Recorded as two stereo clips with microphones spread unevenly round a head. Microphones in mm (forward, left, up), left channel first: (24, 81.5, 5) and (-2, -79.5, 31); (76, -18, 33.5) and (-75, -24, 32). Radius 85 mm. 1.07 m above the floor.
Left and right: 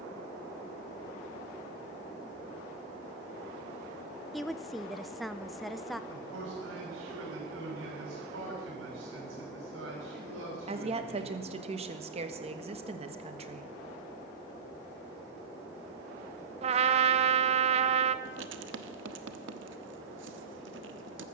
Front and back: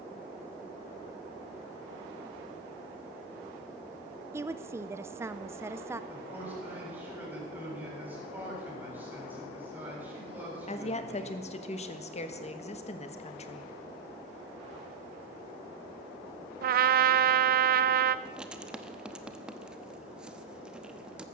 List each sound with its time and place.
4.3 s a woman speaking: 145° left, 0.5 m
6.1 s a man speaking: 100° right, 7.5 m
10.7 s a woman speaking: 45° right, 1.4 m
16.6 s a trumpet: 155° right, 0.6 m
18.2 s writing: 95° right, 0.9 m